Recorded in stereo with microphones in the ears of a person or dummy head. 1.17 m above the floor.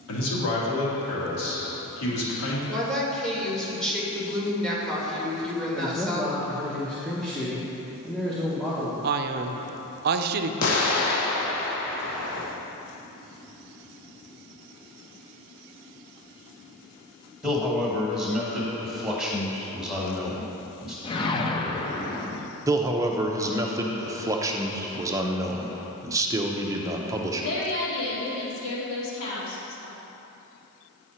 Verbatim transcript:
On his arrival at Paris, he was kind. Well, I thought Kay used would shake the balloon neck off you if you were in There that is no cell. law prohibiting string shooting, and there is no model. I, um, I should. Still, however, his method of fluxions was unknown. Still, however, his method of fluxions was unknown, and still he did not publish it. The very idea of moving scared me those cows. Sorry.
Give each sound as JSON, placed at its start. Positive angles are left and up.
{"t": 0.1, "sound": "a man speaking", "side_deg": 70, "distance_m": 2.0}
{"t": 2.7, "sound": "a woman speaking", "side_deg": 5, "distance_m": 1.8}
{"t": 5.7, "sound": "a man speaking", "side_deg": 5, "distance_m": 0.8}
{"t": 9.0, "sound": "a man speaking", "side_deg": -55, "distance_m": 0.5}
{"t": 10.6, "sound": "an explosion", "side_deg": 80, "distance_m": 1.2}
{"t": 17.4, "sound": "a man speaking", "side_deg": 0, "distance_m": 1.2}
{"t": 21.0, "sound": "a whoosh", "side_deg": 25, "distance_m": 0.8}
{"t": 22.7, "sound": "a man speaking", "side_deg": -20, "distance_m": 0.6}
{"t": 27.3, "sound": "a woman speaking", "side_deg": 85, "distance_m": 2.0}